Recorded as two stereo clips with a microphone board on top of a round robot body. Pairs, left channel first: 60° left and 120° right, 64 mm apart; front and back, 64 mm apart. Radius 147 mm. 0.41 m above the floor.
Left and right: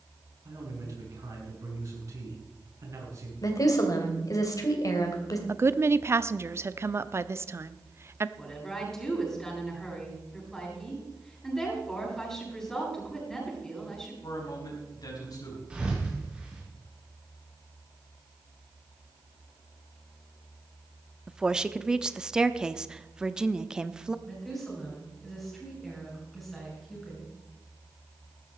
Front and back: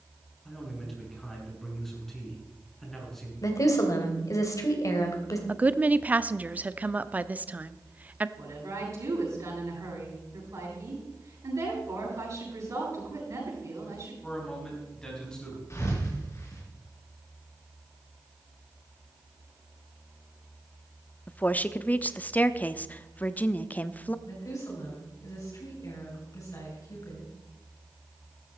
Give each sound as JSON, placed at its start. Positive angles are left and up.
{"t": 0.5, "sound": "a man speaking", "azimuth_deg": -85, "distance_m": 6.0}
{"t": 3.4, "sound": "a woman speaking", "azimuth_deg": 35, "distance_m": 3.0}
{"t": 5.5, "sound": "a woman speaking", "azimuth_deg": -125, "distance_m": 0.9}
{"t": 8.4, "sound": "a woman speaking", "azimuth_deg": 140, "distance_m": 7.5}
{"t": 14.2, "sound": "a man speaking", "azimuth_deg": 80, "distance_m": 4.0}
{"t": 15.7, "sound": "a thud", "azimuth_deg": -45, "distance_m": 3.5}
{"t": 21.3, "sound": "a woman speaking", "azimuth_deg": -50, "distance_m": 0.9}
{"t": 24.2, "sound": "a woman speaking", "azimuth_deg": -30, "distance_m": 7.5}